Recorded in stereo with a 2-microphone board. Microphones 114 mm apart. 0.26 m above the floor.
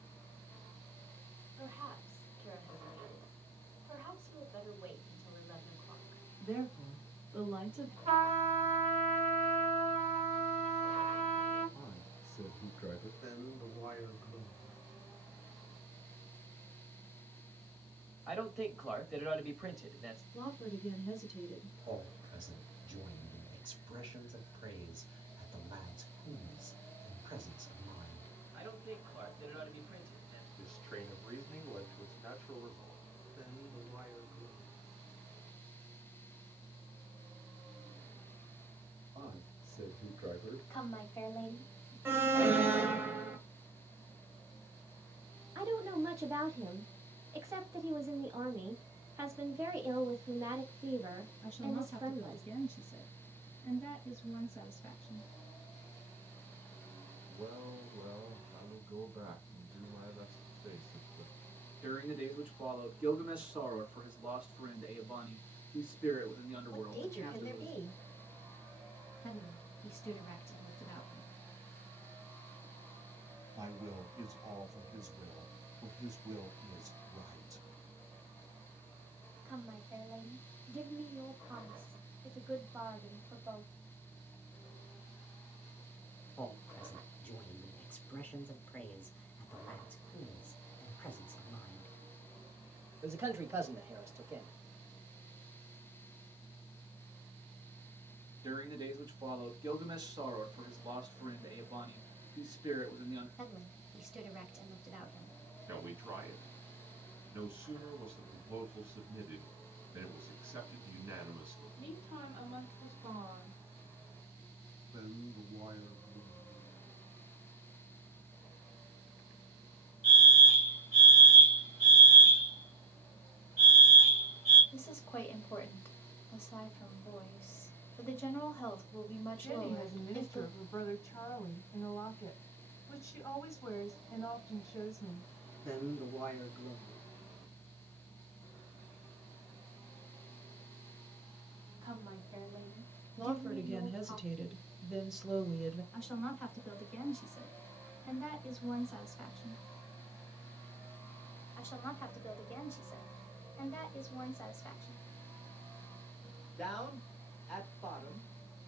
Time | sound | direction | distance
1.6 | a woman speaking | 20° right (ahead or behind) | 3 m
6.4 | a woman speaking | 10° right (ahead or behind) | 1.9 m
8.1 | a trumpet | 65° right (ahead or behind) | 1.1 m
11.8 | a man speaking | 25° left (ahead or behind) | 1.4 m
13.2 | a man speaking | centre (ahead or behind) | 2.5 m
18.3 | a man speaking | centre (ahead or behind) | 1.1 m
20.3 | a woman speaking | centre (ahead or behind) | 2 m
21.9 | a man speaking | 40° right (ahead or behind) | 1.4 m
28.5 | a man speaking | 20° right (ahead or behind) | 3 m
30.6 | a man speaking | 5° left (ahead or behind) | 2.0 m
33.4 | a man speaking | 10° right (ahead or behind) | 2.5 m
39.1 | a man speaking | 30° right (ahead or behind) | 1.8 m
40.7 | a woman speaking | 15° left (ahead or behind) | 1.5 m
42.0 | an alarm | 20° right (ahead or behind) | 0.7 m
45.5 | a woman speaking | 25° right (ahead or behind) | 1.3 m
51.4 | a woman speaking | 15° left (ahead or behind) | 2 m
57.3 | a man speaking | 30° right (ahead or behind) | 2 m
61.8 | a man speaking | 10° right (ahead or behind) | 2.5 m
66.7 | a woman speaking | 25° left (ahead or behind) | 1.2 m
69.2 | a woman speaking | 20° left (ahead or behind) | 1.6 m
73.5 | a man speaking | 35° right (ahead or behind) | 1.3 m
79.5 | a woman speaking | 20° right (ahead or behind) | 1.6 m
86.4 | a man speaking | 15° left (ahead or behind) | 0.9 m
93.0 | a man speaking | 25° right (ahead or behind) | 1.0 m
98.4 | a man speaking | 40° right (ahead or behind) | 1.4 m
103.4 | a woman speaking | 5° right (ahead or behind) | 1.1 m
105.7 | a man speaking | 20° right (ahead or behind) | 3 m
111.8 | a woman speaking | 35° right (ahead or behind) | 1.6 m
114.9 | a man speaking | 35° right (ahead or behind) | 1.2 m
120.0 | a fire alarm | 5° left (ahead or behind) | 2.5 m
124.7 | a woman speaking | 20° left (ahead or behind) | 1.1 m
129.4 | a woman speaking | 25° left (ahead or behind) | 1.2 m
135.6 | a man speaking | 5° left (ahead or behind) | 2.0 m
141.8 | a woman speaking | 40° right (ahead or behind) | 1.9 m
143.2 | a woman speaking | 5° right (ahead or behind) | 0.9 m
145.9 | a woman speaking | 5° left (ahead or behind) | 1.3 m
151.6 | a woman speaking | 20° left (ahead or behind) | 1.1 m
156.6 | a man speaking | 5° left (ahead or behind) | 1.2 m